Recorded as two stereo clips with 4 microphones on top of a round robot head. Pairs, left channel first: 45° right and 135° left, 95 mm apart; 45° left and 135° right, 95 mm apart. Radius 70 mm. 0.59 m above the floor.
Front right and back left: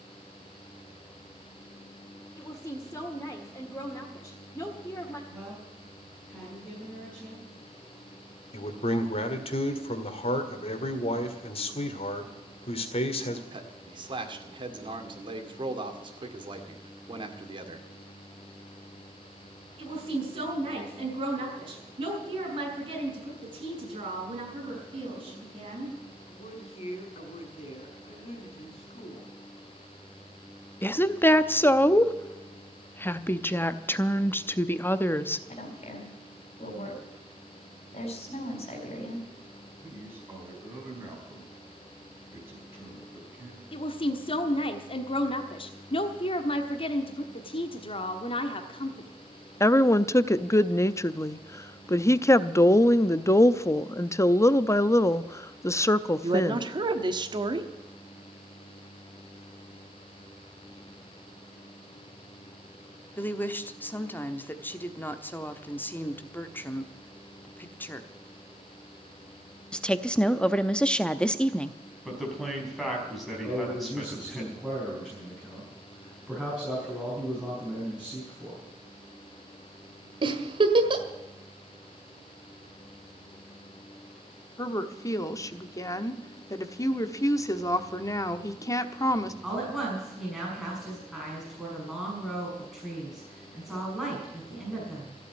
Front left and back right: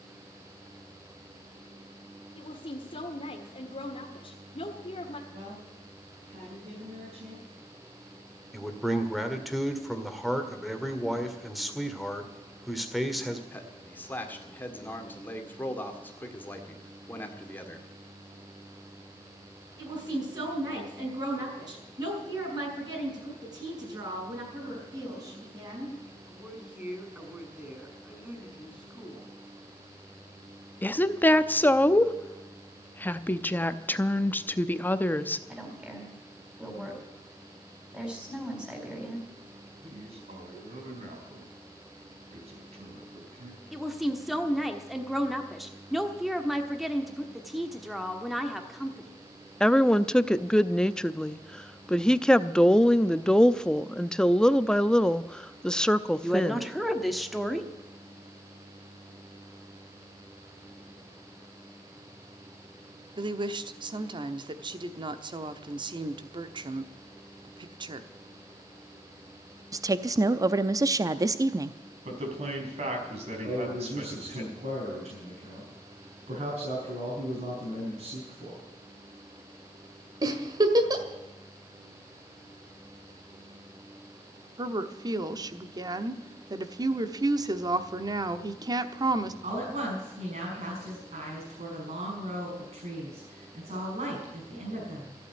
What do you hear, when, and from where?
2.4 s a woman speaking: 20° left, 1.9 m
5.3 s a woman speaking: 150° right, 7 m
8.5 s a man speaking: 45° right, 2.0 m
13.5 s a man speaking: 110° left, 2 m
19.8 s a woman speaking: 175° left, 6.5 m
24.5 s a woman speaking: 170° left, 6 m
26.3 s a woman speaking: 60° right, 5.5 m
30.8 s a woman speaking: 5° right, 0.7 m
35.5 s a woman speaking: 60° right, 4.5 m
39.8 s a man speaking: 155° right, 4.5 m
43.7 s a woman speaking: 50° right, 1.3 m
49.6 s a woman speaking: 30° right, 0.6 m
56.2 s a woman speaking: 135° left, 1.5 m
63.2 s a woman speaking: 110° right, 1.1 m
69.7 s a woman speaking: 120° right, 0.7 m
72.0 s a man speaking: 135° right, 4.5 m
73.4 s a man speaking: 140° right, 6 m
80.2 s a giggle: 175° left, 1.7 m
84.6 s a woman speaking: 95° right, 1.1 m
89.4 s a woman speaking: 135° right, 6 m